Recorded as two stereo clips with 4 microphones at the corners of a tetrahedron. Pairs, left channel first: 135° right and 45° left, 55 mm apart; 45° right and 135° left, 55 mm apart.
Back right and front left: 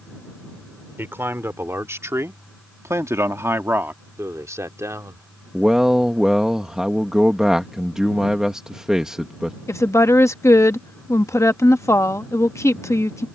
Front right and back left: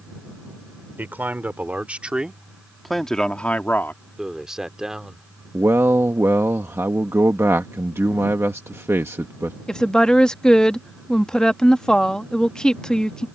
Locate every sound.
1.0 s a man speaking: 85° left; by 4.0 s straight ahead
4.2 s a man speaking: 55° left
5.5 s a man speaking: 120° left
9.7 s a woman speaking: 120° right